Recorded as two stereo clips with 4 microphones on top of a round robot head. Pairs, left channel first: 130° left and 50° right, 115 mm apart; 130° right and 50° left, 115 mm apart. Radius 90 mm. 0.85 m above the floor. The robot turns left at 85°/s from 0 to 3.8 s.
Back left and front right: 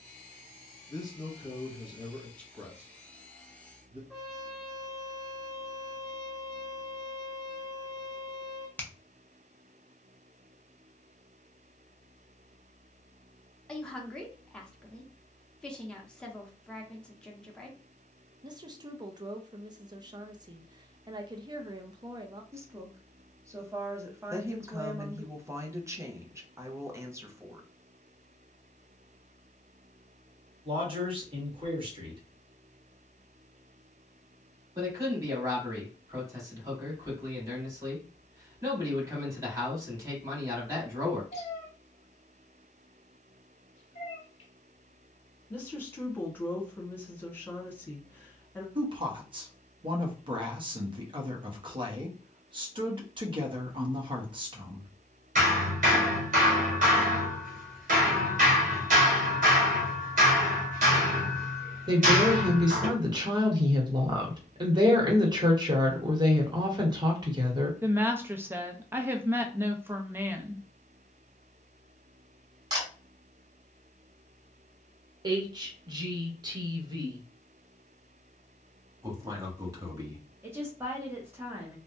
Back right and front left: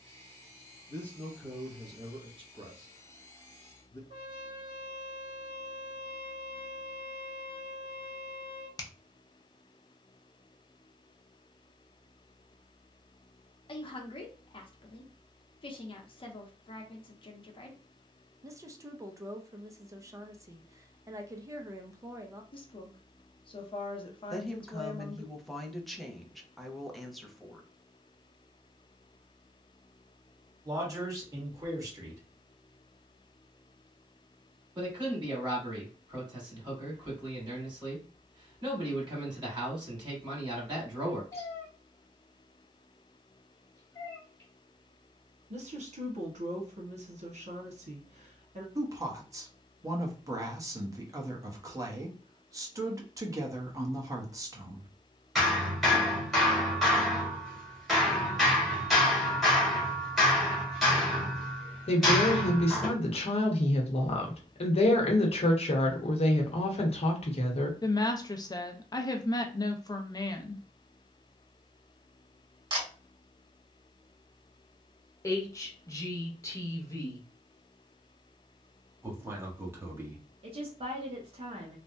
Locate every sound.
0.9 s a man speaking: straight behind, 1.3 m; by 4.0 s 65° right, 1.3 m
4.1 s a trumpet: 35° left, 1.4 m
8.8 s a finger snap: 165° right, 0.8 m
13.7 s a woman speaking: 150° right, 0.7 m
18.4 s a woman speaking: 5° right, 0.6 m
22.5 s a woman speaking: 110° right, 0.9 m
24.3 s a woman speaking: 40° right, 0.8 m
30.6 s a man speaking: 10° right, 1.4 m
34.8 s a man speaking: 5° left, 2 m
41.3 s a cat meowing: 165° left, 0.7 m
45.5 s a woman speaking: 55° left, 1.2 m
48.8 s a woman speaking: 10° right, 0.9 m
55.4 s hammering: 40° right, 1.1 m
61.9 s a woman speaking: 105° right, 1.0 m
67.8 s a woman speaking: 110° right, 0.6 m
72.7 s a camera shutter: straight ahead, 2 m
75.2 s a woman speaking: 80° right, 1.2 m
79.0 s a man speaking: 5° right, 1.3 m
80.4 s a woman speaking: 15° left, 0.9 m